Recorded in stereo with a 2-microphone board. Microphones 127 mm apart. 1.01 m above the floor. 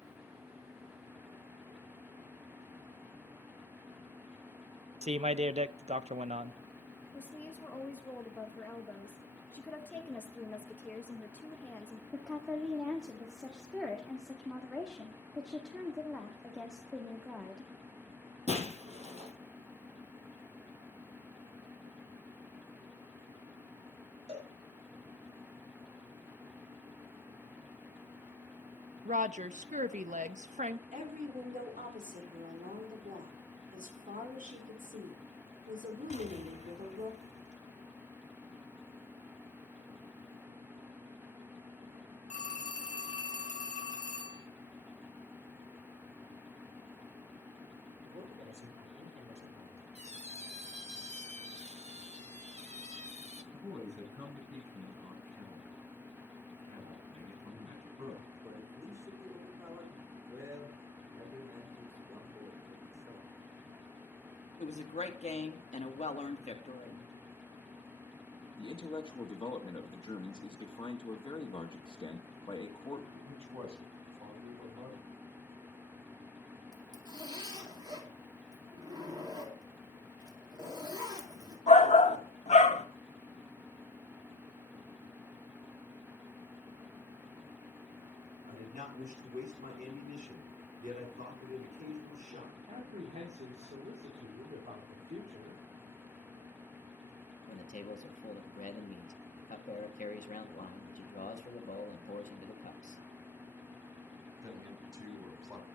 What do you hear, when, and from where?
5.0 s a man speaking: 55° right (ahead or behind), 0.5 m
7.1 s a woman speaking: 15° left (ahead or behind), 1.3 m
12.1 s a woman speaking: 5° right (ahead or behind), 1.7 m
18.5 s breaking glass: 55° right (ahead or behind), 5 m
24.3 s a cowbell: 55° right (ahead or behind), 5.5 m
29.1 s a woman speaking: 70° right (ahead or behind), 0.7 m
30.9 s a woman speaking: 80° right, 3.5 m
36.1 s an explosion: 65° left (ahead or behind), 1.6 m
42.3 s a phone ringing: 80° right, 5.5 m
48.0 s a man speaking: 55° right (ahead or behind), 4 m
50.0 s a squeak: 60° right (ahead or behind), 1.0 m
53.5 s a man speaking: 60° right (ahead or behind), 7 m
58.4 s a man speaking: 20° right (ahead or behind), 4 m
64.6 s a woman speaking: 60° left (ahead or behind), 1.9 m
68.6 s a man speaking: 30° left (ahead or behind), 1.3 m
73.1 s a man speaking: 50° right (ahead or behind), 6 m
76.7 s a zipper: 35° right (ahead or behind), 2.5 m
81.7 s a shout: 65° left (ahead or behind), 1.9 m
88.5 s a man speaking: 75° right (ahead or behind), 8 m
92.7 s a man speaking: 65° right (ahead or behind), 3 m
97.5 s a man speaking: 80° left, 1.2 m
104.4 s a man speaking: 25° right (ahead or behind), 5.5 m